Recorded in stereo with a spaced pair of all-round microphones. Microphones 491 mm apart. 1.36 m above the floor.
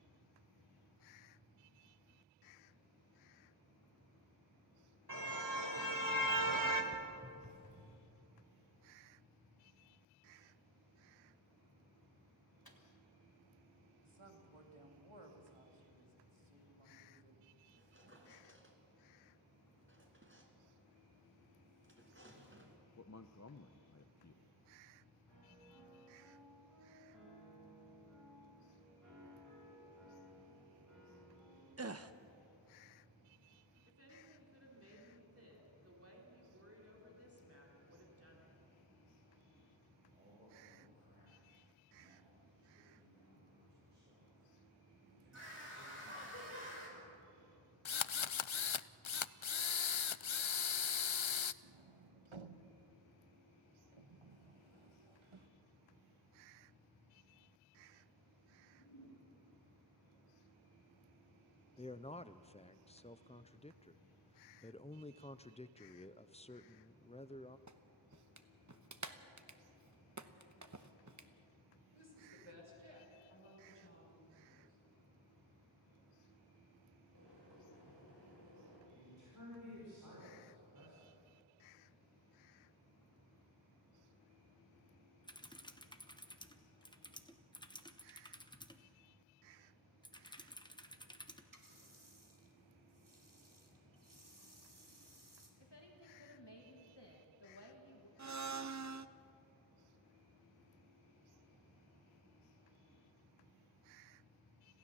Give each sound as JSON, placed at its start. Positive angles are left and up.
{"t": 5.1, "sound": "a car horn", "side_deg": -50, "distance_m": 2.0}
{"t": 6.9, "sound": "footsteps", "side_deg": -15, "distance_m": 5.5}
{"t": 12.7, "sound": "a microwave", "side_deg": 45, "distance_m": 2.0}
{"t": 14.0, "sound": "a woman speaking", "side_deg": -90, "distance_m": 2.5}
{"t": 17.7, "sound": "a squeak", "side_deg": -25, "distance_m": 2.5}
{"t": 22.9, "sound": "a man speaking", "side_deg": 35, "distance_m": 0.6}
{"t": 25.3, "sound": "a piano", "side_deg": 0, "distance_m": 9.5}
{"t": 31.8, "sound": "a gasp", "side_deg": -30, "distance_m": 0.7}
{"t": 33.9, "sound": "a woman speaking", "side_deg": -30, "distance_m": 3.0}
{"t": 40.1, "sound": "a man speaking", "side_deg": -20, "distance_m": 5.0}
{"t": 45.3, "sound": "a scream", "side_deg": -80, "distance_m": 6.5}
{"t": 47.9, "sound": "a drill", "side_deg": 70, "distance_m": 0.5}
{"t": 51.6, "sound": "a sliding door", "side_deg": -75, "distance_m": 1.0}
{"t": 58.5, "sound": "a whoosh", "side_deg": 45, "distance_m": 7.5}
{"t": 61.8, "sound": "a man speaking", "side_deg": 15, "distance_m": 0.5}
{"t": 67.7, "sound": "a clap", "side_deg": -35, "distance_m": 1.0}
{"t": 71.9, "sound": "a woman speaking", "side_deg": -70, "distance_m": 5.5}
{"t": 73.3, "sound": "a woman speaking", "side_deg": 25, "distance_m": 8.5}
{"t": 77.2, "sound": "boiling", "side_deg": -55, "distance_m": 6.0}
{"t": 78.9, "sound": "a man speaking", "side_deg": -40, "distance_m": 5.5}
{"t": 85.2, "sound": "typing on a keyboard", "side_deg": 10, "distance_m": 1.0}
{"t": 91.5, "sound": "a running tap", "side_deg": -40, "distance_m": 2.5}
{"t": 95.6, "sound": "a woman speaking", "side_deg": 55, "distance_m": 2.0}
{"t": 98.2, "sound": "a blender", "side_deg": -35, "distance_m": 0.6}